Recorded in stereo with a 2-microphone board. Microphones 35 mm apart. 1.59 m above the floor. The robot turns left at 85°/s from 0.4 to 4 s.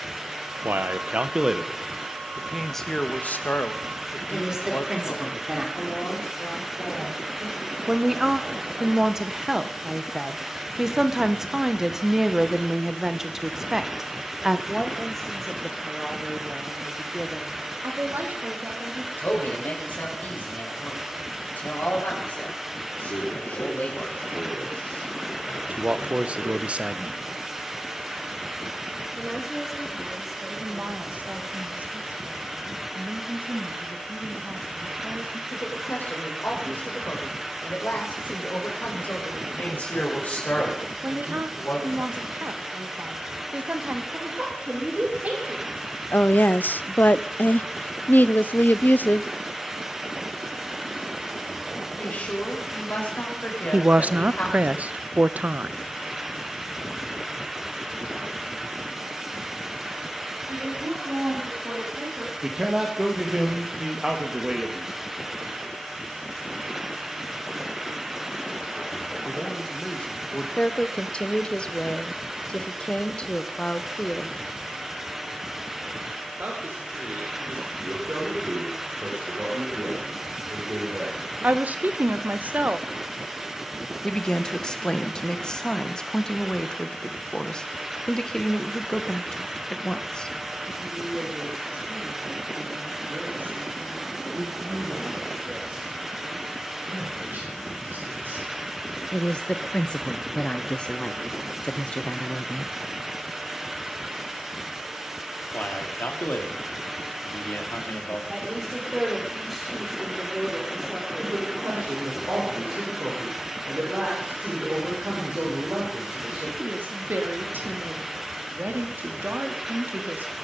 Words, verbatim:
Why, I have calculated it. The panes here were startling. It was the principle of that. When we asked and wanted help, I said, we sometimes find it nearer than we had ventured to expect. At one instance of the peril we ran may be given. At the light point that can be totally make himself easy at home. Know all about myself. See the whole labor. To what force the road beside me? The nineties and twenties stayed in miles crossing the street, and then continued to the beating heart of the quiet. He took a question with all due difficulty, and at last seemed to overcome his overwhelm. The pains here were startling. When we asked and wanted help, I said, we sometimes said, what can you do? Painting? Oh yes, but uh, needlessly abusive. Be sure you must not forget. He was not pressed for time. We cannot go to him to be out of the way of his people. The more information. Fergus continued his way till he came to a plowed field. About this period, he just looked down the tube, touched the button again, and came back. I was speaking of myself. He began to explain, to make signs pointing away toward the big forest, indicating that we would go back to it at once. It is the principle that I dislike, said Mister Van der Werven. Why, I calculated it. He began talking about at least a third of each street was devoted to shelter. He took the question with all due difficulty, and at last seemed to overcome his own reluctance to this. He is very timid, ready to dart into his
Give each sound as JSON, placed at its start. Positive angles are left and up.
{"t": 0.6, "sound": "a man speaking", "azimuth_deg": -90, "distance_m": 0.9}
{"t": 2.4, "sound": "a man speaking", "azimuth_deg": -160, "distance_m": 1.5}
{"t": 4.3, "sound": "a woman speaking", "side_deg": -20, "distance_m": 4.0}
{"t": 5.8, "sound": "a woman speaking", "side_deg": 60, "distance_m": 7.5}
{"t": 7.9, "sound": "a woman speaking", "side_deg": -10, "distance_m": 1.2}
{"t": 14.7, "sound": "a woman speaking", "side_deg": 0, "distance_m": 1.3}
{"t": 17.8, "sound": "a woman speaking", "side_deg": -80, "distance_m": 3.0}
{"t": 19.2, "sound": "a man speaking", "side_deg": 60, "distance_m": 6.5}
{"t": 22.9, "sound": "a man speaking", "side_deg": 80, "distance_m": 4.0}
{"t": 25.7, "sound": "a man speaking", "side_deg": -35, "distance_m": 0.8}
{"t": 29.1, "sound": "a woman speaking", "side_deg": -5, "distance_m": 3.0}
{"t": 30.5, "sound": "a woman speaking", "side_deg": -55, "distance_m": 2.0}
{"t": 35.5, "sound": "a woman speaking", "side_deg": 70, "distance_m": 5.5}
{"t": 39.4, "sound": "a man speaking", "side_deg": 65, "distance_m": 5.0}
{"t": 41.0, "sound": "a woman speaking", "side_deg": -55, "distance_m": 1.5}
{"t": 44.1, "sound": "a woman speaking", "side_deg": -45, "distance_m": 5.5}
{"t": 46.1, "sound": "a woman speaking", "side_deg": 65, "distance_m": 0.5}
{"t": 52.0, "sound": "a woman speaking", "side_deg": 55, "distance_m": 5.5}
{"t": 53.7, "sound": "a woman speaking", "side_deg": -45, "distance_m": 0.6}
{"t": 60.5, "sound": "a woman speaking", "side_deg": -80, "distance_m": 9.0}
{"t": 62.4, "sound": "a man speaking", "side_deg": -20, "distance_m": 1.7}
{"t": 69.2, "sound": "a man speaking", "side_deg": 40, "distance_m": 1.9}
{"t": 70.6, "sound": "a woman speaking", "side_deg": 30, "distance_m": 1.1}
{"t": 76.4, "sound": "a man speaking", "side_deg": -60, "distance_m": 5.0}
{"t": 77.8, "sound": "a man speaking", "side_deg": -75, "distance_m": 6.0}
{"t": 81.4, "sound": "a woman speaking", "side_deg": -50, "distance_m": 1.2}
{"t": 84.0, "sound": "a woman speaking", "side_deg": 25, "distance_m": 1.3}
{"t": 90.8, "sound": "a woman speaking", "side_deg": -80, "distance_m": 3.5}
{"t": 94.2, "sound": "a man speaking", "side_deg": -35, "distance_m": 2.0}
{"t": 96.9, "sound": "a man speaking", "side_deg": -85, "distance_m": 7.0}
{"t": 99.1, "sound": "a woman speaking", "side_deg": 30, "distance_m": 0.6}
{"t": 105.5, "sound": "a man speaking", "side_deg": 75, "distance_m": 3.0}
{"t": 108.3, "sound": "a woman speaking", "side_deg": -15, "distance_m": 5.0}
{"t": 111.2, "sound": "a woman speaking", "side_deg": -70, "distance_m": 6.5}
{"t": 116.6, "sound": "a woman speaking", "side_deg": -65, "distance_m": 3.0}